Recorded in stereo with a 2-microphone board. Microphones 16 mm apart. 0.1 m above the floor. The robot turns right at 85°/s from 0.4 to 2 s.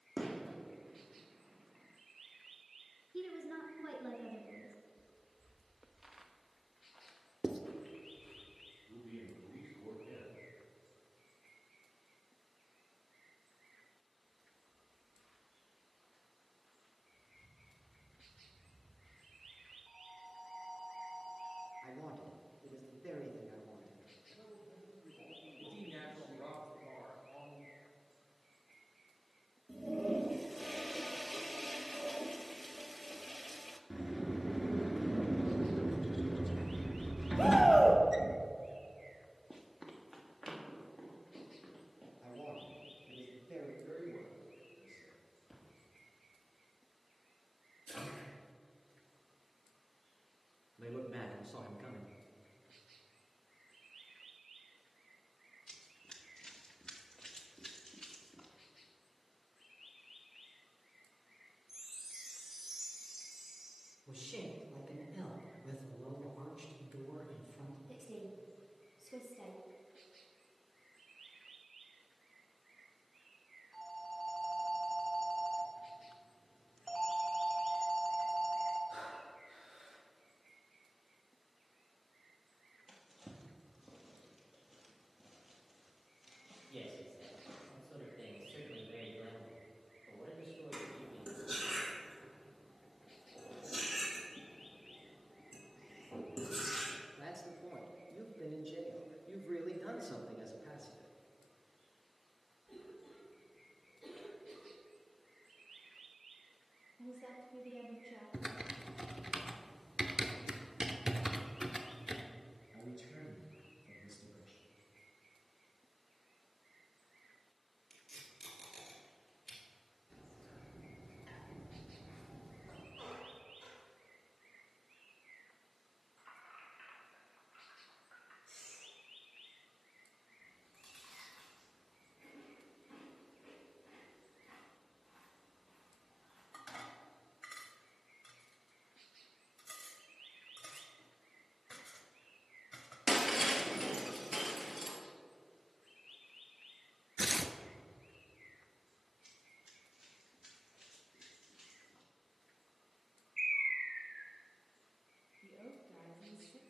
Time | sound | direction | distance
0.2 | a gunshot | 15° left (ahead or behind) | 2.5 m
3.1 | a woman speaking | 5° right (ahead or behind) | 1.4 m
5.0 | footsteps | 80° right | 0.6 m
7.4 | writing | 35° right (ahead or behind) | 0.6 m
8.9 | a man speaking | 45° right (ahead or behind) | 3 m
14.2 | footsteps | 25° right (ahead or behind) | 1.9 m
19.9 | a phone ringing | 25° right (ahead or behind) | 2.5 m
21.8 | a man speaking | 15° right (ahead or behind) | 1.1 m
24.3 | a man speaking | centre (ahead or behind) | 3.5 m
25.6 | a woman speaking | 15° right (ahead or behind) | 1.3 m
29.7 | a toilet flushing | 30° left (ahead or behind) | 0.5 m
33.9 | a sliding door | 25° right (ahead or behind) | 0.7 m
37.4 | a shout | 30° left (ahead or behind) | 2 m
39.5 | running footsteps | 60° right (ahead or behind) | 1.1 m
42.2 | a man speaking | 50° right (ahead or behind) | 1.8 m
43.8 | a man speaking | 30° right (ahead or behind) | 3 m
45.5 | a splash | 10° left (ahead or behind) | 3 m
50.8 | a man speaking | 15° right (ahead or behind) | 1.2 m
55.7 | running footsteps | 75° left (ahead or behind) | 1.1 m
61.7 | a chime | 40° right (ahead or behind) | 1.0 m
64.1 | a man speaking | 35° right (ahead or behind) | 2 m
67.9 | a woman speaking | 10° right (ahead or behind) | 1.9 m
73.7 | a phone ringing | 20° left (ahead or behind) | 0.9 m
78.9 | breathing | 70° right (ahead or behind) | 3 m
82.9 | a drawer | 35° right (ahead or behind) | 1.5 m
86.7 | a man speaking | 5° right (ahead or behind) | 3 m
90.7 | cutlery clinking | 20° right (ahead or behind) | 2 m
97.2 | a man speaking | 10° left (ahead or behind) | 1.3 m
102.7 | a cough | 10° left (ahead or behind) | 2.5 m
107.0 | a woman speaking | 20° right (ahead or behind) | 2.5 m
108.3 | typing on a keyboard | 35° right (ahead or behind) | 0.7 m
112.7 | a man speaking | 30° left (ahead or behind) | 1.8 m
117.9 | tape being pulled | 5° left (ahead or behind) | 2.5 m
120.1 | a bird | 35° left (ahead or behind) | 1.4 m
123.0 | a squeak | 65° right (ahead or behind) | 2 m
126.2 | keys jangling | 35° right (ahead or behind) | 2.0 m
128.5 | breathing | 50° left (ahead or behind) | 2.5 m
130.4 | chewing | 25° left (ahead or behind) | 3 m
136.5 | dishes clattering | 5° right (ahead or behind) | 0.9 m
143.1 | breaking glass | 25° right (ahead or behind) | 1.3 m
147.2 | tearing paper | 5° left (ahead or behind) | 0.5 m
149.2 | running footsteps | 60° right (ahead or behind) | 2.5 m
153.4 | a bird | 5° right (ahead or behind) | 1.6 m
155.4 | a woman speaking | 15° right (ahead or behind) | 1.6 m